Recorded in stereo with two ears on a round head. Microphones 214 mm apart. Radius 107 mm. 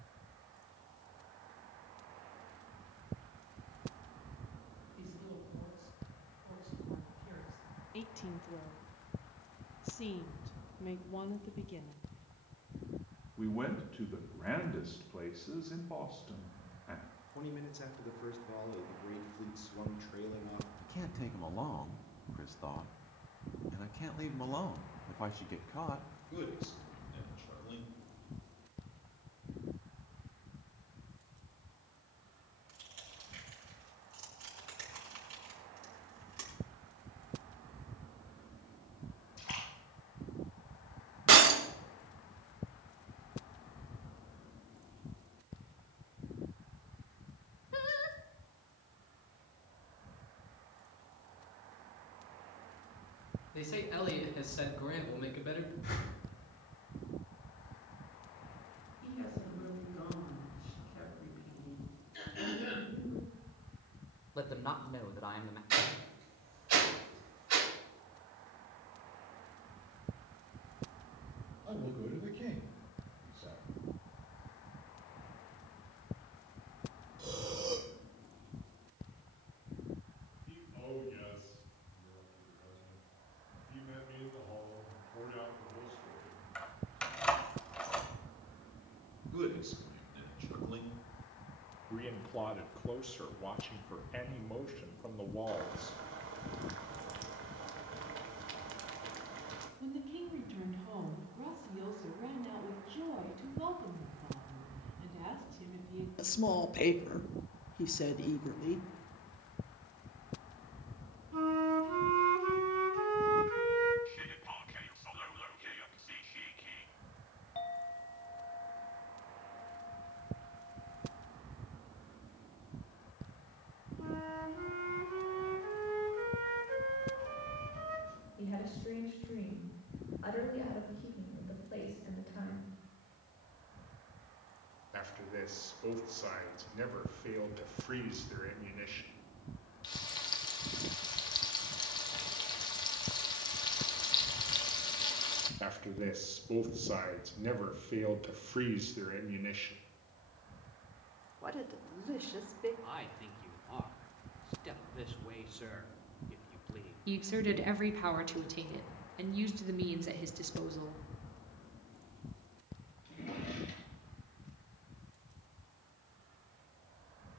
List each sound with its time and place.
5.0 s a man speaking: 80° right, 7 m; by 7.8 s 55° right (ahead or behind), 6.5 m
7.9 s a woman speaking: 25° left (ahead or behind), 0.6 m
13.4 s a man speaking: 5° left (ahead or behind), 1.4 m
17.4 s a man speaking: 45° left (ahead or behind), 1.6 m
20.8 s a man speaking: 15° left (ahead or behind), 0.8 m
26.3 s a man speaking: 40° left (ahead or behind), 3 m
32.7 s crushing: 85° right, 6.5 m
39.4 s a splash: 60° left (ahead or behind), 8 m
41.3 s breaking glass: 60° right (ahead or behind), 2.0 m
47.7 s singing: 75° left (ahead or behind), 1.1 m
53.5 s a man speaking: 65° left (ahead or behind), 2.5 m
55.8 s a whoosh: 45° left (ahead or behind), 5 m
59.0 s a woman speaking: 65° left (ahead or behind), 7.5 m
62.1 s throat clearing: 45° left (ahead or behind), 6.5 m
64.3 s a man speaking: 15° left (ahead or behind), 1.8 m
65.7 s a whoosh: 75° right (ahead or behind), 3 m
71.7 s a man speaking: 15° right (ahead or behind), 3 m
77.2 s breathing: 20° right (ahead or behind), 1.7 m
80.5 s a man speaking: 30° left (ahead or behind), 7 m
86.5 s keys jangling: 5° left (ahead or behind), 1.7 m
89.3 s a man speaking: 80° right, 5 m
91.9 s a man speaking: centre (ahead or behind), 1.0 m
95.5 s boiling: 55° right (ahead or behind), 1.7 m
99.8 s a woman speaking: 30° right (ahead or behind), 4 m
106.2 s a woman speaking: 35° left (ahead or behind), 0.8 m
111.3 s a flute: 65° right (ahead or behind), 1.9 m
114.0 s whispering: 5° left (ahead or behind), 0.9 m
117.5 s a clink: 30° left (ahead or behind), 1.6 m
124.0 s a flute: 65° right (ahead or behind), 3.5 m
128.4 s a woman speaking: 40° left (ahead or behind), 3 m
134.9 s a man speaking: 65° right (ahead or behind), 2.5 m
139.8 s frying: 20° left (ahead or behind), 0.9 m
145.6 s a man speaking: 25° right (ahead or behind), 1.1 m
151.4 s a woman speaking: 10° right (ahead or behind), 1.3 m
152.8 s a man speaking: 5° right (ahead or behind), 1.7 m
157.1 s a woman speaking: 45° right (ahead or behind), 1.4 m
163.1 s a drawer: 35° left (ahead or behind), 4 m